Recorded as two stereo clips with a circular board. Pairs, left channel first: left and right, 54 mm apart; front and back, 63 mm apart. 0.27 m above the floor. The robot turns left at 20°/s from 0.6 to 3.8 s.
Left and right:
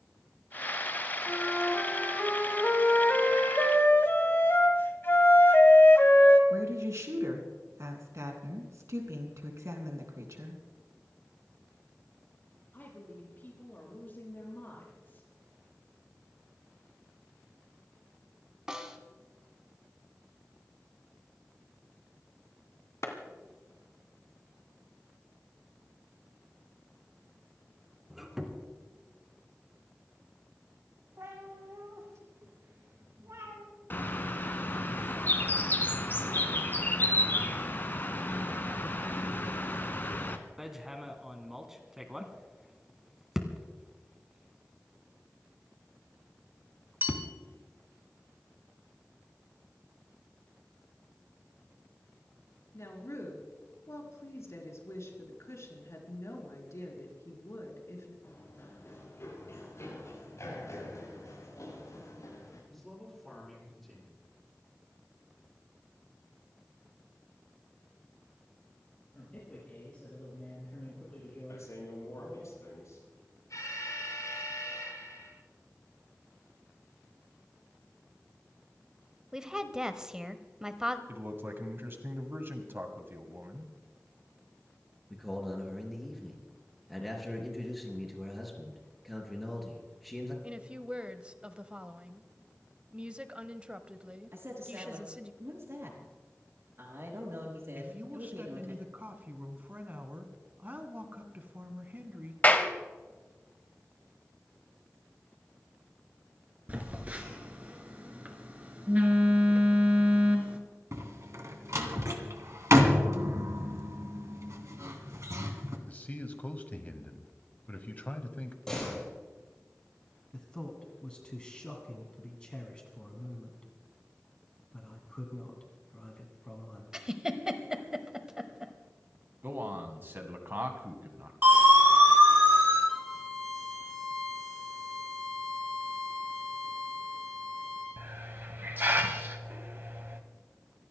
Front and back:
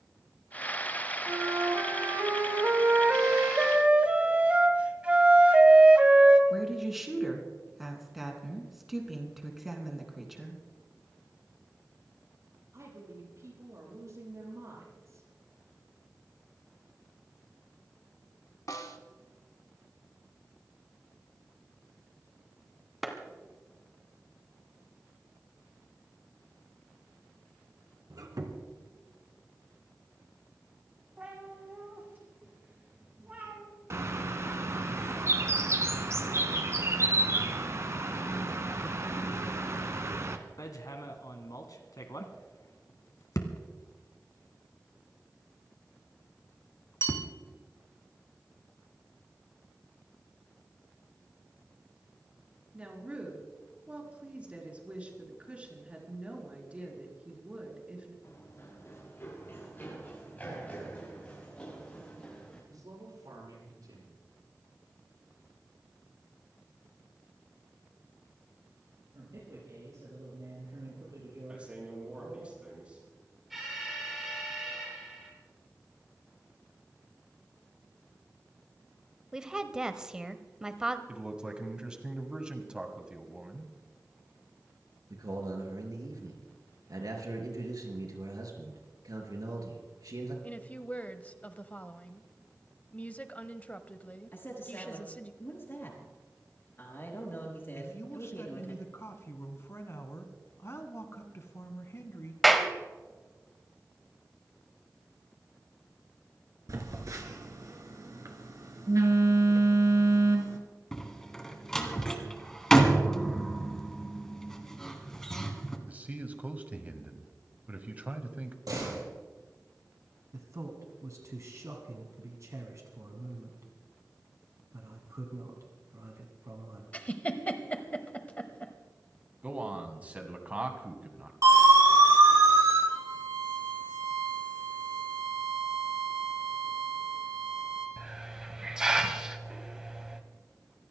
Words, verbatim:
Where did you shoot her? Asked Abner, stooping to examine the creature. I believe people are losing their minds. Sledgehammer on mulch. Take one. Now Rube, while pleased at his wish for the cushion, had no idea that he would if his love of farming continued. Iniquity, said the little man, turning quickly to Joe. I say no more of these things. We've had deaths here. My father... It looked like an interesting diversion to talk with the old woman. We called on her in the evening, and after introducing me to her husband, Count Rinaldi, she invited... In a few words of the following. Music uninterruptedly. I said to Sarah, what's that? I don't know, he said. If you will step into the coffee room for an hour, I'll walk up to Farmer Henry. The sea is close to Hindon, but if you try to think... The thought was too shocking to be cherished for a moment, but I could not drive it from my mind. Go on, said Lecoq, who could not...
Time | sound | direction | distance
1.3 | a flute | 170° left | 1.3 m
6.5 | a woman speaking | 95° right | 3.5 m
12.7 | a woman speaking | 145° left | 7 m
18.7 | a snare drum | 15° right | 1.4 m
23.0 | a clap | 95° left | 2 m
28.1 | a squeak | 175° right | 2 m
31.2 | a cat meowing | 120° right | 5.5 m
33.9 | a bird | 140° left | 1.3 m
40.6 | hammering | 5° right | 1.7 m
47.0 | a bell | 40° right | 3 m
52.7 | a woman speaking | 110° left | 4.5 m
58.2 | running footsteps | 45° left | 7.5 m
62.7 | a man speaking | straight behind | 8 m
69.2 | a man speaking | 155° left | 6 m
71.5 | a man speaking | 110° left | 7 m
73.5 | an alarm | 95° left | 9.5 m
79.3 | a woman speaking | 130° right | 0.9 m
81.1 | a man speaking | 110° right | 1.7 m
85.1 | a man speaking | straight behind | 4.5 m
90.4 | a woman speaking | 40° right | 1.0 m
94.3 | a woman speaking | 50° right | 5 m
97.7 | a man speaking | 35° right | 2.5 m
102.4 | a clap | 90° left | 1.3 m
106.7 | a phone buzzing | 150° right | 2 m
110.9 | a door slam | 80° right | 2 m
115.9 | a man speaking | 135° left | 1.5 m
118.7 | a door slam | 170° left | 6.5 m
120.3 | a man speaking | 160° left | 2 m
126.9 | a giggle | 30° right | 1.3 m
129.4 | a man speaking | 120° right | 2 m
131.4 | a siren | 145° right | 9.5 m
132.9 | a violin | straight behind | 4 m
138.0 | a hiss | 105° right | 1.4 m